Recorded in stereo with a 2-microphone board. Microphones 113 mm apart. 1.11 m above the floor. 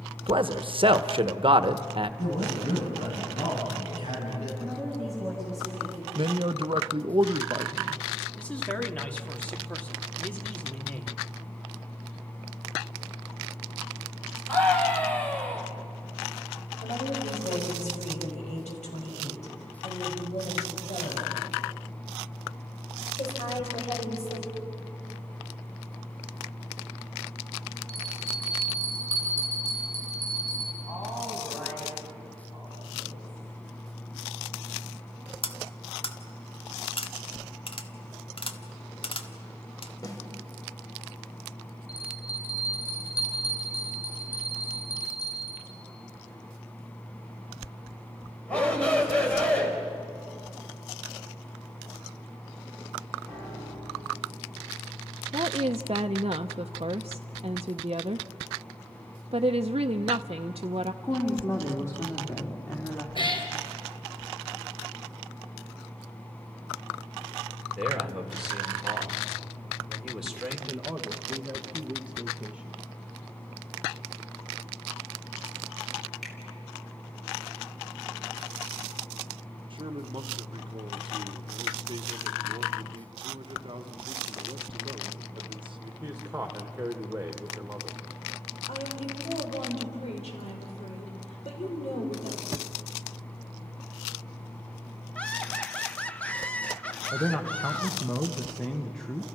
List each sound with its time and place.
0.3 s a man speaking: 50° right (ahead or behind), 1.0 m
2.2 s a man speaking: 85° left, 9.5 m
4.6 s a woman speaking: centre (ahead or behind), 7.5 m
6.2 s a man speaking: 50° right (ahead or behind), 0.9 m
8.4 s a man speaking: 10° left (ahead or behind), 2 m
14.5 s a scream: 10° left (ahead or behind), 5 m
16.8 s a woman speaking: 85° left, 6.5 m
23.2 s a woman speaking: 60° left (ahead or behind), 6 m
27.9 s a bell: 65° left (ahead or behind), 7 m
30.9 s a woman speaking: 10° left (ahead or behind), 8.5 m
35.4 s cutlery clinking: 55° left (ahead or behind), 1.6 m
40.0 s a snare drum: 35° left (ahead or behind), 5 m
41.9 s a bell: 20° right (ahead or behind), 8.5 m
48.5 s a shout: 10° left (ahead or behind), 5.5 m
53.3 s a piano: 20° left (ahead or behind), 5 m
55.3 s a woman speaking: 55° right (ahead or behind), 0.7 m
61.0 s a woman speaking: 25° left (ahead or behind), 3 m
63.1 s a cat meowing: 50° left (ahead or behind), 3 m
67.8 s a man speaking: 5° right (ahead or behind), 3.5 m
70.7 s a man speaking: 10° right (ahead or behind), 1.2 m
76.2 s a finger snap: centre (ahead or behind), 4 m
79.7 s a man speaking: 50° right (ahead or behind), 1.3 m
86.0 s a man speaking: 15° right (ahead or behind), 1.4 m
88.7 s a woman speaking: 70° left (ahead or behind), 5 m
92.5 s a thud: 30° right (ahead or behind), 0.6 m
95.2 s laughter: 10° left (ahead or behind), 1.3 m
97.1 s a man speaking: 5° left (ahead or behind), 1.3 m